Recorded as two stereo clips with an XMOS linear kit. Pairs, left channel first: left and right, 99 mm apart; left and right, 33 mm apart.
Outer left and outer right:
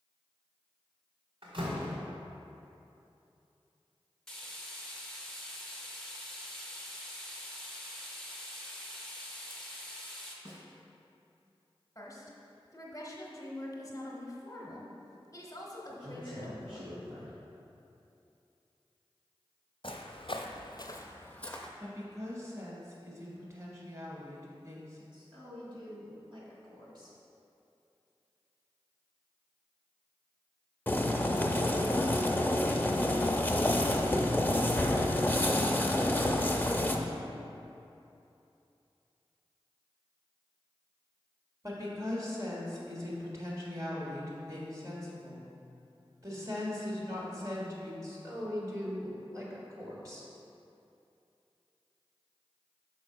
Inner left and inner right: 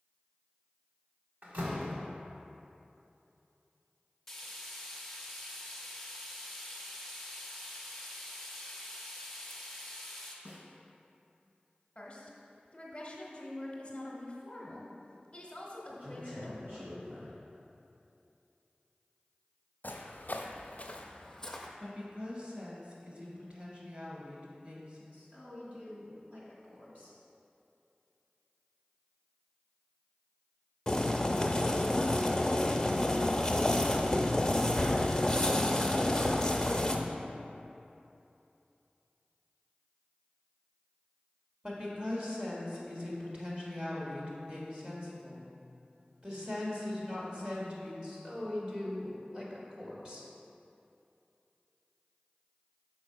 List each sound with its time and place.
1.4 s a door slam: 65° right (ahead or behind), 1.5 m
4.3 s frying: 5° left (ahead or behind), 1.0 m
10.4 s a snare drum: 50° right (ahead or behind), 2.0 m
11.9 s a woman speaking: 35° left (ahead or behind), 1.2 m
15.9 s a man speaking: 70° right (ahead or behind), 2 m
19.8 s footsteps: 65° left (ahead or behind), 0.9 m; by 21.7 s 5° left (ahead or behind), 0.8 m
21.8 s a woman speaking: 35° right (ahead or behind), 2 m
25.1 s a woman speaking: 55° right (ahead or behind), 2.5 m
30.9 s boiling: 20° left (ahead or behind), 0.5 m
41.6 s a woman speaking: 35° right (ahead or behind), 1.5 m
48.0 s a woman speaking: 35° right (ahead or behind), 1.6 m